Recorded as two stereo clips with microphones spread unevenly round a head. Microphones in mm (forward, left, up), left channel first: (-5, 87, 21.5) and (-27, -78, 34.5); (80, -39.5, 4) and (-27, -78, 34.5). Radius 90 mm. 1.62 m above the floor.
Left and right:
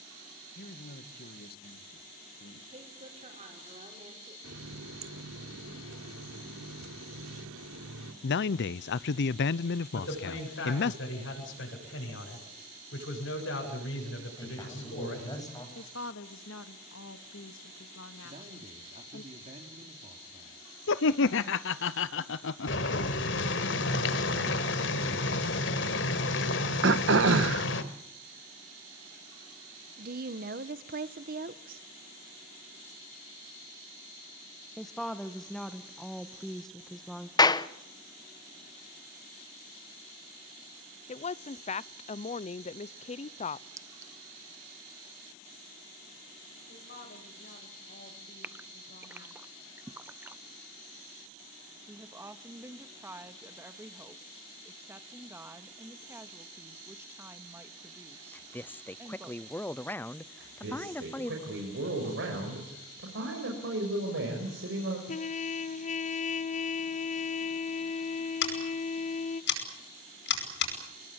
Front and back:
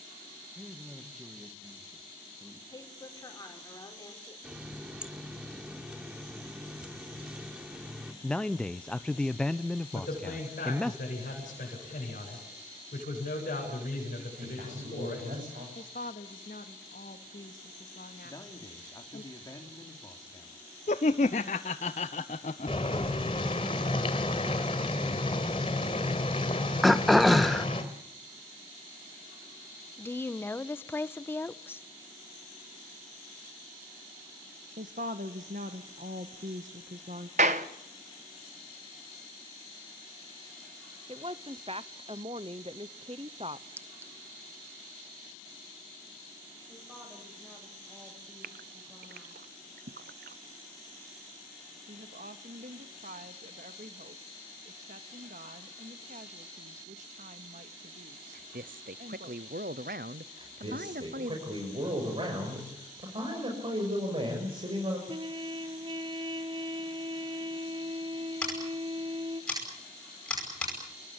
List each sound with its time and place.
0.6 s a man speaking: 115° left, 2 m
2.7 s a woman speaking: 40° right, 6 m
4.4 s a running tap: 80° right, 3 m
8.2 s a man speaking: 110° left, 0.5 m
9.9 s a man speaking: 55° left, 8.5 m
14.4 s a man speaking: 150° left, 10 m
15.8 s a woman speaking: 65° left, 2.0 m
18.2 s a man speaking: 45° right, 3 m
20.9 s laughter: 65° left, 0.7 m
22.7 s boiling: 90° left, 2 m
26.8 s throat clearing: 75° right, 1.2 m
30.0 s a woman speaking: 55° right, 1.1 m
34.8 s a woman speaking: 170° left, 1.1 m
37.4 s a clap: 150° left, 1.1 m
41.1 s a woman speaking: 135° left, 0.5 m
43.8 s a clink: 150° right, 0.7 m
46.7 s a woman speaking: 115° left, 9.5 m
48.4 s a gasp: straight behind, 0.7 m
51.9 s a woman speaking: 175° right, 1.6 m
58.3 s a man speaking: 160° left, 0.6 m
60.4 s a man speaking: 120° right, 7 m
65.1 s a trumpet: 130° left, 0.7 m
68.4 s scissors: 105° left, 9.5 m